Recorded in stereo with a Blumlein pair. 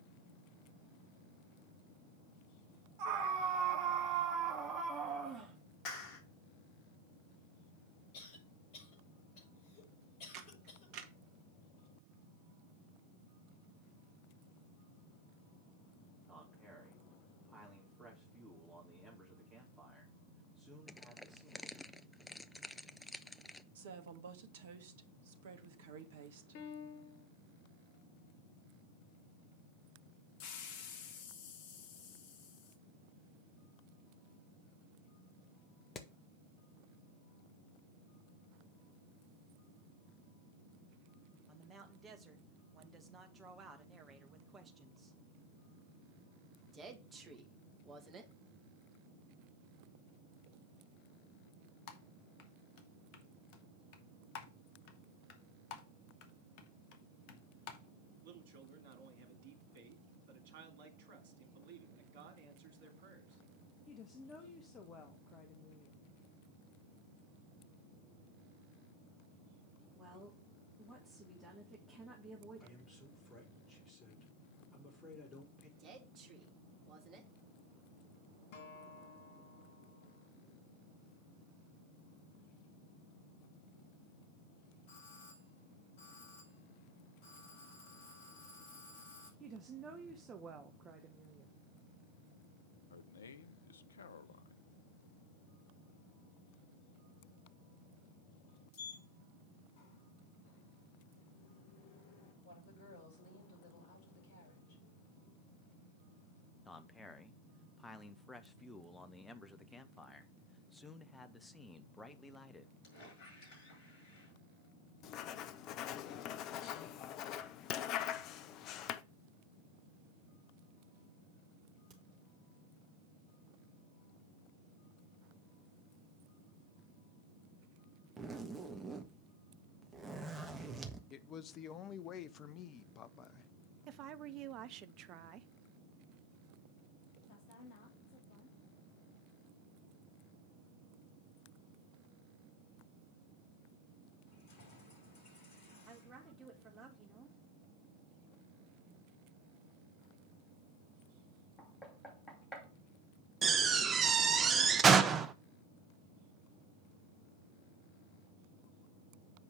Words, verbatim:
Tom Perry, piling fresh fuel on the embers of the campfire, soon had the scene. Serve on buttered toast, spread with curry paste. On the mountain desert, one does not draw out a narrator with questions. Dead tree, wasn't it? Little children not only have a deep faith, but a childlike trust in believing that God answers their prayers. He doesn't know you so well, cried Amelia. Well, what's to be done if it cannot be avoided? I am so frightened, she said. I'm afraid I don't pick... Dead tree, wasn't it? He doesn't know you so well, cried Amelia. Her name is Caroline. One of the girls leaned a little out of the carriage. Tom Perry, piling fresh fuel on the embers of the campfire, soon had the scene brightly lighted. It was the only way for me, Popeye. If I were you, I should try. Dost thou not, said one. I would rather do it for love, you know.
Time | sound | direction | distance
3.0 | a scream | 45° right | 2.5 m
5.8 | a clap | 40° left | 2.5 m
8.1 | a cough | 45° left | 7 m
10.3 | a camera shutter | 40° right | 1.4 m
16.3 | a man speaking | straight ahead | 3 m
20.9 | crushing | 5° left | 0.5 m
23.8 | a woman speaking | 55° right | 1.6 m
26.6 | a piano | 45° left | 1.0 m
30.4 | a hiss | 45° left | 1.3 m
36.0 | hammering | 20° left | 1.3 m
41.5 | a man speaking | 15° right | 2 m
46.7 | a woman speaking | 20° right | 2 m
51.9 | typing on a keyboard | 45° left | 1.2 m
58.2 | a man speaking | 50° right | 2.5 m
63.9 | a woman speaking | 25° left | 1.2 m
70.0 | a woman speaking | straight ahead | 3 m
72.6 | a man speaking | 20° left | 4.5 m
75.8 | a woman speaking | 30° right | 3.5 m
78.5 | a guitar | 50° left | 2 m
84.9 | a doorbell | 45° left | 6 m
89.4 | a woman speaking | 20° right | 1.1 m
92.9 | a man speaking | 65° left | 0.8 m
98.7 | a sliding door | 45° left | 1.7 m
102.4 | a woman speaking | 45° left | 7 m
106.7 | a man speaking | 10° left | 1.1 m
112.8 | a squeak | 45° left | 7 m
115.0 | writing | 35° left | 0.6 m
121.9 | a crack | 30° right | 4 m
128.2 | a zipper | 10° right | 1.4 m
131.1 | a man speaking | 30° left | 0.6 m
133.9 | a woman speaking | 35° right | 0.8 m
137.3 | a woman speaking | 40° left | 2.5 m
144.3 | keys jangling | 45° left | 7 m
145.9 | a woman speaking | 15° right | 3.5 m
151.6 | knocking | 10° left | 3 m
153.4 | a door slam | 20° right | 0.7 m